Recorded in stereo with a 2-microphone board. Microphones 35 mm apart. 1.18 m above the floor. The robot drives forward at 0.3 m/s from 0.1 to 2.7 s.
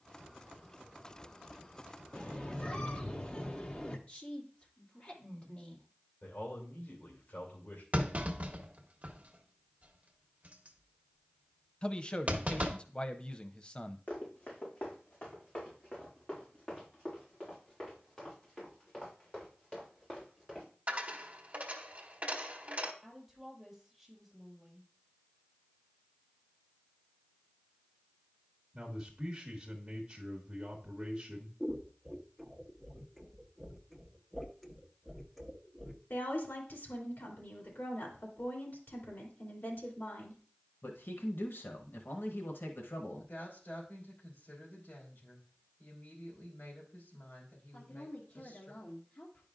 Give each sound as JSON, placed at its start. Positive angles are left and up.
{"t": 2.1, "sound": "a squeak", "side_deg": 35, "distance_m": 0.7}
{"t": 4.1, "sound": "a woman speaking", "side_deg": 40, "distance_m": 2.5}
{"t": 6.2, "sound": "a man speaking", "side_deg": 70, "distance_m": 2.5}
{"t": 7.9, "sound": "a clunk", "side_deg": -40, "distance_m": 1.0}
{"t": 11.8, "sound": "a man speaking", "side_deg": 25, "distance_m": 0.5}
{"t": 14.1, "sound": "running footsteps", "side_deg": 50, "distance_m": 4.5}
{"t": 20.9, "sound": "a dropped coin", "side_deg": -35, "distance_m": 1.3}
{"t": 23.0, "sound": "a woman speaking", "side_deg": 0, "distance_m": 5.0}
{"t": 28.7, "sound": "a man speaking", "side_deg": -10, "distance_m": 1.6}
{"t": 31.6, "sound": "scissors", "side_deg": 5, "distance_m": 0.9}
{"t": 36.1, "sound": "a woman speaking", "side_deg": 75, "distance_m": 2.5}
{"t": 40.8, "sound": "a man speaking", "side_deg": 75, "distance_m": 0.9}
{"t": 43.2, "sound": "a woman speaking", "side_deg": 75, "distance_m": 3.5}
{"t": 47.7, "sound": "a woman speaking", "side_deg": 55, "distance_m": 1.4}